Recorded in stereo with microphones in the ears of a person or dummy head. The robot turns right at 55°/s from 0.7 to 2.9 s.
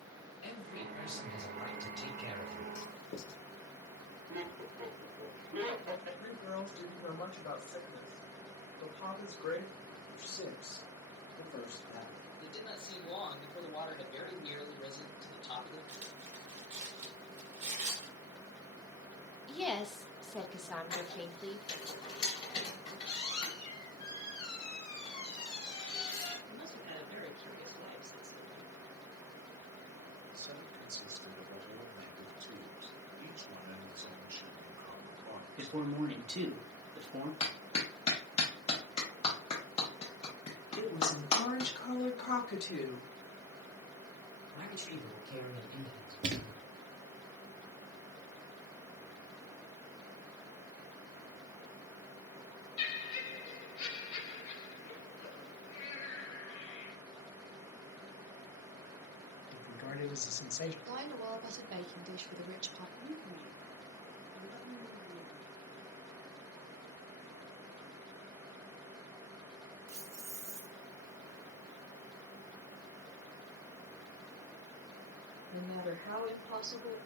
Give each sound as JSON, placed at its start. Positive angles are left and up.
{"t": 0.4, "sound": "a man speaking", "azimuth_deg": 110, "distance_m": 2.0}
{"t": 2.8, "sound": "writing", "side_deg": 85, "distance_m": 0.7}
{"t": 4.3, "sound": "laughter", "side_deg": -50, "distance_m": 0.8}
{"t": 6.2, "sound": "a woman speaking", "side_deg": 65, "distance_m": 1.0}
{"t": 9.9, "sound": "a man speaking", "side_deg": 50, "distance_m": 1.2}
{"t": 12.4, "sound": "a man speaking", "side_deg": 30, "distance_m": 1.1}
{"t": 15.9, "sound": "cutlery clinking", "side_deg": -40, "distance_m": 0.7}
{"t": 19.5, "sound": "a woman speaking", "side_deg": 0, "distance_m": 0.6}
{"t": 20.9, "sound": "a squeak", "side_deg": 25, "distance_m": 2.5}
{"t": 26.5, "sound": "a man speaking", "side_deg": -80, "distance_m": 2.5}
{"t": 30.3, "sound": "a man speaking", "side_deg": -65, "distance_m": 1.0}
{"t": 35.6, "sound": "a man speaking", "side_deg": -30, "distance_m": 0.9}
{"t": 37.4, "sound": "a clap", "side_deg": 35, "distance_m": 1.2}
{"t": 40.8, "sound": "a woman speaking", "side_deg": 55, "distance_m": 1.0}
{"t": 44.5, "sound": "a man speaking", "side_deg": -65, "distance_m": 2.5}
{"t": 46.2, "sound": "a thud", "side_deg": -40, "distance_m": 0.5}
{"t": 52.8, "sound": "laughter", "side_deg": 35, "distance_m": 0.7}
{"t": 59.5, "sound": "a man speaking", "side_deg": 55, "distance_m": 0.9}
{"t": 60.9, "sound": "a woman speaking", "side_deg": -65, "distance_m": 0.6}
{"t": 63.0, "sound": "a woman speaking", "side_deg": -40, "distance_m": 1.1}
{"t": 69.9, "sound": "keys jangling", "side_deg": -85, "distance_m": 3.0}
{"t": 75.5, "sound": "a woman speaking", "side_deg": -75, "distance_m": 1.8}